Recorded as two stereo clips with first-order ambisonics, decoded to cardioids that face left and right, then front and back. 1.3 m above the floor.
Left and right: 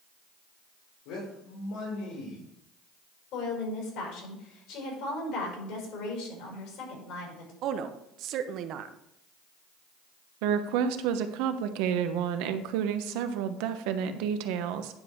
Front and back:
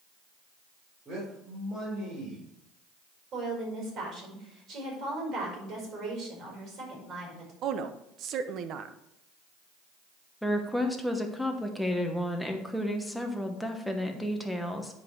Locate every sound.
1.1 s a man speaking: 105° left, 4 m
3.3 s a woman speaking: 125° left, 5.5 m
7.6 s a woman speaking: 135° right, 0.8 m
10.4 s a woman speaking: 90° right, 1.0 m